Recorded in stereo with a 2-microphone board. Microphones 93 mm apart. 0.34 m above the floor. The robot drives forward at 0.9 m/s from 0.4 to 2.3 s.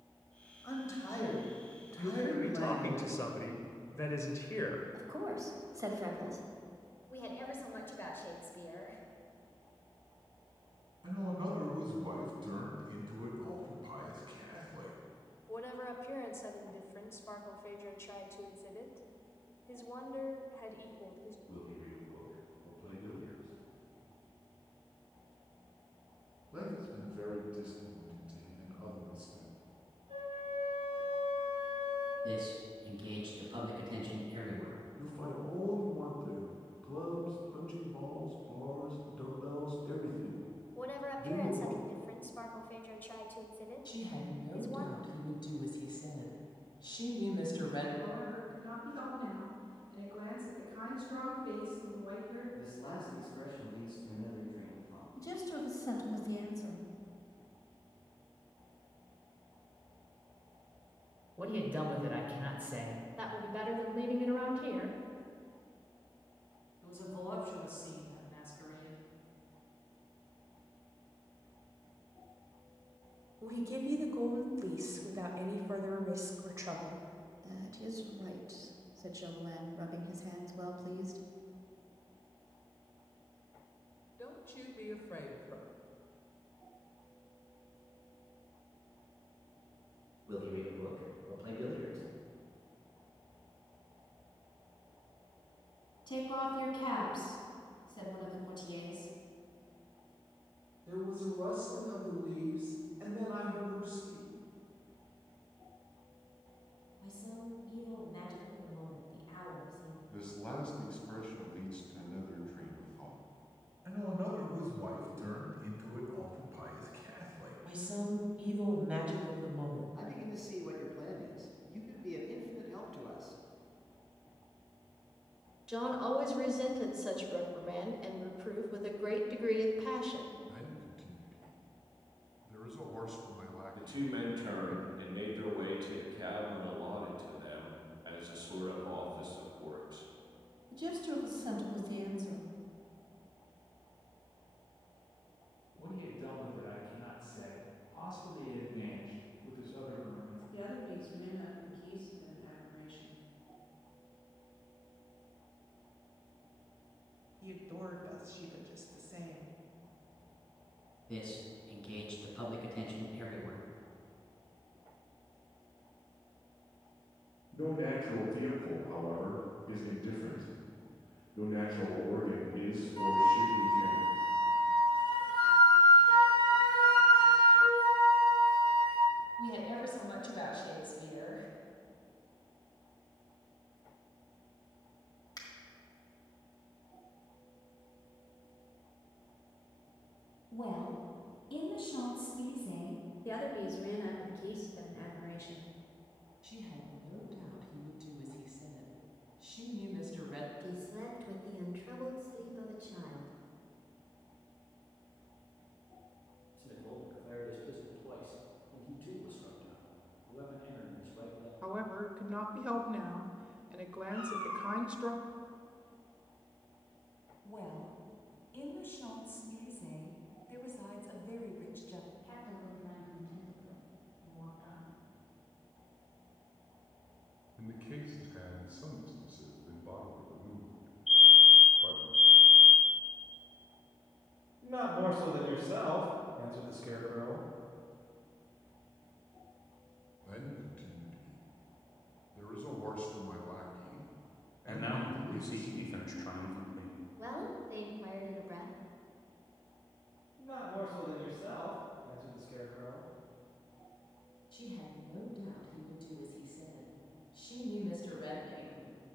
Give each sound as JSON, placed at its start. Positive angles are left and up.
{"t": 0.6, "sound": "a man speaking", "side_deg": 30, "distance_m": 2.0}
{"t": 2.0, "sound": "a man speaking", "side_deg": 30, "distance_m": 1.0}
{"t": 4.9, "sound": "a woman speaking", "side_deg": -40, "distance_m": 1.4}
{"t": 7.1, "sound": "a woman speaking", "side_deg": 25, "distance_m": 1.2}
{"t": 11.0, "sound": "a man speaking", "side_deg": -60, "distance_m": 3.5}
{"t": 15.5, "sound": "a woman speaking", "side_deg": 30, "distance_m": 0.9}
{"t": 21.5, "sound": "a man speaking", "side_deg": 55, "distance_m": 2.5}
{"t": 26.5, "sound": "a man speaking", "side_deg": -15, "distance_m": 4.0}
{"t": 30.1, "sound": "a flute", "side_deg": -70, "distance_m": 3.5}
{"t": 32.2, "sound": "a man speaking", "side_deg": -50, "distance_m": 2.5}
{"t": 35.0, "sound": "a man speaking", "side_deg": 10, "distance_m": 3.0}
{"t": 40.8, "sound": "a woman speaking", "side_deg": 20, "distance_m": 1.0}
{"t": 43.9, "sound": "a woman speaking", "side_deg": 55, "distance_m": 2.0}
{"t": 48.0, "sound": "a woman speaking", "side_deg": -55, "distance_m": 3.5}
{"t": 52.5, "sound": "a man speaking", "side_deg": 55, "distance_m": 3.0}
{"t": 55.2, "sound": "a woman speaking", "side_deg": 40, "distance_m": 1.5}
{"t": 61.4, "sound": "a man speaking", "side_deg": -20, "distance_m": 1.5}
{"t": 63.2, "sound": "a woman speaking", "side_deg": -15, "distance_m": 1.1}
{"t": 66.8, "sound": "a man speaking", "side_deg": 25, "distance_m": 2.5}
{"t": 73.4, "sound": "a woman speaking", "side_deg": -35, "distance_m": 1.3}
{"t": 77.4, "sound": "a woman speaking", "side_deg": -40, "distance_m": 1.2}
{"t": 84.2, "sound": "a woman speaking", "side_deg": 25, "distance_m": 1.0}
{"t": 90.3, "sound": "a man speaking", "side_deg": -35, "distance_m": 4.0}
{"t": 96.1, "sound": "a woman speaking", "side_deg": 55, "distance_m": 2.5}
{"t": 100.9, "sound": "a woman speaking", "side_deg": -25, "distance_m": 1.8}
{"t": 107.0, "sound": "a woman speaking", "side_deg": 45, "distance_m": 3.0}
{"t": 110.1, "sound": "a man speaking", "side_deg": 10, "distance_m": 2.0}
{"t": 113.8, "sound": "a man speaking", "side_deg": -25, "distance_m": 1.9}
{"t": 117.7, "sound": "a woman speaking", "side_deg": -15, "distance_m": 2.0}
{"t": 120.0, "sound": "a man speaking", "side_deg": 0, "distance_m": 2.5}
{"t": 125.7, "sound": "a woman speaking", "side_deg": -5, "distance_m": 1.3}
{"t": 130.5, "sound": "a man speaking", "side_deg": 0, "distance_m": 2.0}
{"t": 133.8, "sound": "a man speaking", "side_deg": -55, "distance_m": 2.0}
{"t": 140.7, "sound": "a woman speaking", "side_deg": -55, "distance_m": 1.7}
{"t": 145.8, "sound": "a man speaking", "side_deg": 55, "distance_m": 1.7}
{"t": 150.5, "sound": "a woman speaking", "side_deg": 60, "distance_m": 2.5}
{"t": 157.4, "sound": "a woman speaking", "side_deg": -30, "distance_m": 1.9}
{"t": 161.1, "sound": "a man speaking", "side_deg": 10, "distance_m": 2.5}
{"t": 167.5, "sound": "a man speaking", "side_deg": 45, "distance_m": 3.5}
{"t": 173.0, "sound": "a flute", "side_deg": 60, "distance_m": 4.0}
{"t": 179.4, "sound": "a woman speaking", "side_deg": 65, "distance_m": 2.0}
{"t": 185.4, "sound": "a finger snap", "side_deg": 45, "distance_m": 1.7}
{"t": 190.5, "sound": "a woman speaking", "side_deg": 60, "distance_m": 1.8}
{"t": 193.2, "sound": "a woman speaking", "side_deg": 30, "distance_m": 1.0}
{"t": 196.4, "sound": "a woman speaking", "side_deg": -5, "distance_m": 2.5}
{"t": 200.6, "sound": "a woman speaking", "side_deg": -20, "distance_m": 1.5}
{"t": 206.6, "sound": "a man speaking", "side_deg": 20, "distance_m": 3.5}
{"t": 211.6, "sound": "a woman speaking", "side_deg": -15, "distance_m": 0.8}
{"t": 214.1, "sound": "a cat meowing", "side_deg": -45, "distance_m": 3.5}
{"t": 217.4, "sound": "a woman speaking", "side_deg": 25, "distance_m": 1.7}
{"t": 222.1, "sound": "a woman speaking", "side_deg": 25, "distance_m": 1.9}
{"t": 227.6, "sound": "a man speaking", "side_deg": -20, "distance_m": 1.2}
{"t": 231.1, "sound": "a fire alarm", "side_deg": 0, "distance_m": 1.9}
{"t": 234.6, "sound": "a man speaking", "side_deg": -30, "distance_m": 1.3}
{"t": 240.2, "sound": "a man speaking", "side_deg": 15, "distance_m": 1.5}
{"t": 244.7, "sound": "a man speaking", "side_deg": 45, "distance_m": 1.5}
{"t": 247.2, "sound": "a woman speaking", "side_deg": -30, "distance_m": 1.5}
{"t": 250.4, "sound": "a man speaking", "side_deg": 35, "distance_m": 3.0}
{"t": 254.5, "sound": "a woman speaking", "side_deg": 60, "distance_m": 3.5}